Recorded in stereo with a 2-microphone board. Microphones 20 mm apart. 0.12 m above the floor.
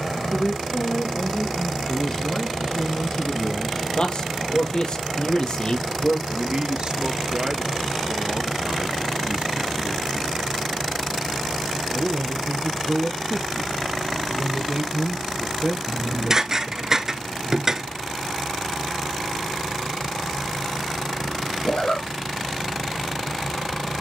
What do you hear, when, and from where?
0.3 s a woman speaking: 25° left (ahead or behind), 3.5 m; by 1.8 s 45° left (ahead or behind), 5 m
1.9 s a man speaking: 25° left (ahead or behind), 1.2 m
4.0 s a man speaking: 40° left (ahead or behind), 3 m
6.3 s a man speaking: 45° right (ahead or behind), 2 m
11.9 s a man speaking: 55° right (ahead or behind), 1.7 m
15.9 s dishes clattering: 25° right (ahead or behind), 1.0 m
21.6 s a zipper: 55° left (ahead or behind), 2 m